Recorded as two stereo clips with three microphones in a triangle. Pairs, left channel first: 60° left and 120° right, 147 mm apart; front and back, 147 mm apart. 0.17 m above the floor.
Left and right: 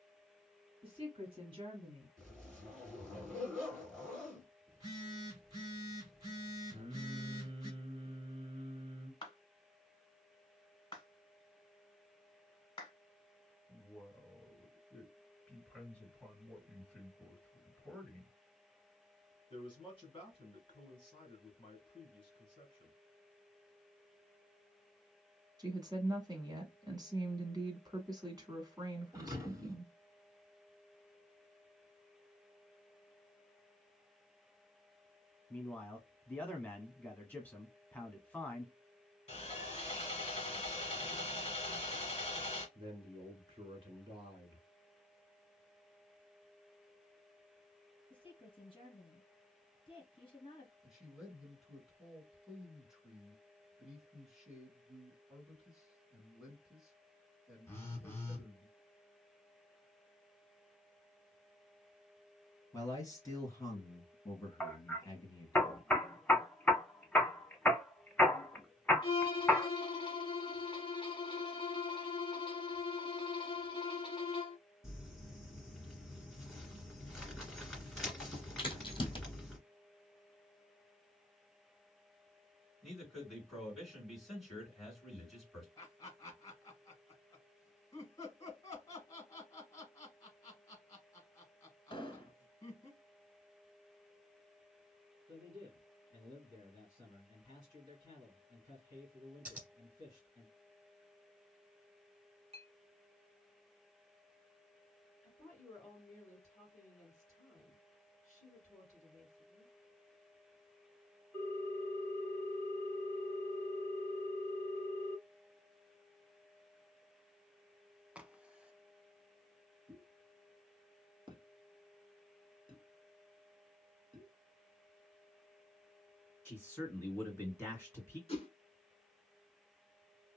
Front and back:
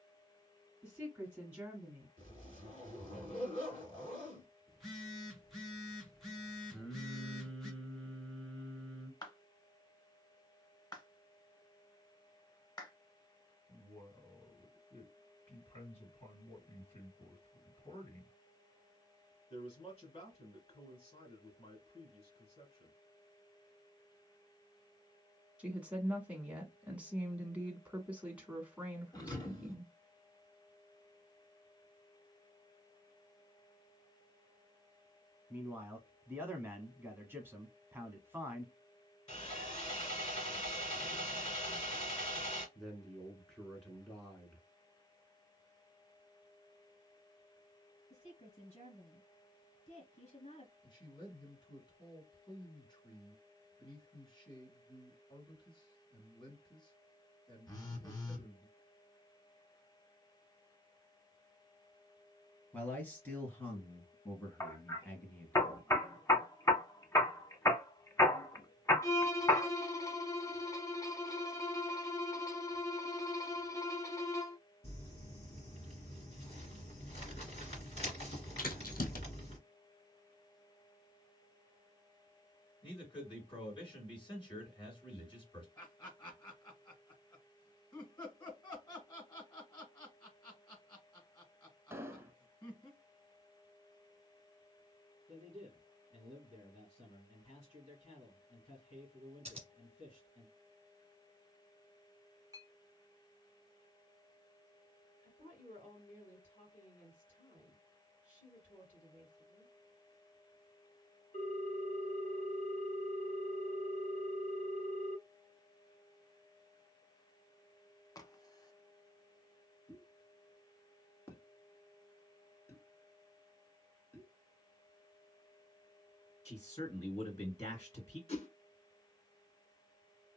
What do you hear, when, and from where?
0.8 s a woman speaking: 110° right, 1.8 m
2.2 s a zipper: 25° right, 2 m
4.7 s a phone buzzing: 90° right, 1.3 m
6.7 s singing: 85° right, 1.5 m
9.2 s a clap: 35° left, 1.1 m
13.7 s a man speaking: 20° right, 2.5 m
19.5 s a man speaking: 20° left, 1.6 m
25.6 s a woman speaking: 110° right, 1.1 m
29.1 s a thud: 55° right, 1.1 m
35.5 s a man speaking: 125° left, 1.1 m
39.3 s sawing: 30° left, 1.8 m
42.8 s a man speaking: 85° right, 1.4 m
48.1 s a woman speaking: 15° left, 2.0 m
50.8 s a man speaking: 35° right, 2 m
57.7 s a phone buzzing: 10° left, 1.2 m
62.7 s a man speaking: 60° left, 1.7 m
64.6 s hammering: straight ahead, 0.7 m
69.0 s a violin: 50° left, 0.6 m
74.8 s crumpling: 30° right, 2 m
78.6 s a crack: 5° left, 1.6 m
82.8 s a man speaking: 30° right, 2 m
85.8 s laughter: 20° left, 1.4 m
91.9 s an explosion: 110° left, 0.6 m
95.3 s a man speaking: 15° left, 2 m
99.5 s scissors: 165° left, 1.1 m
102.5 s a clink: 130° right, 1.0 m
105.2 s a woman speaking: 25° right, 2.0 m
111.3 s a ringtone: 25° right, 1.9 m
118.2 s a crack: 45° right, 0.5 m
119.9 s a pop: 70° right, 1.1 m
126.5 s a man speaking: 10° right, 2.5 m
128.3 s a whoosh: 25° left, 0.9 m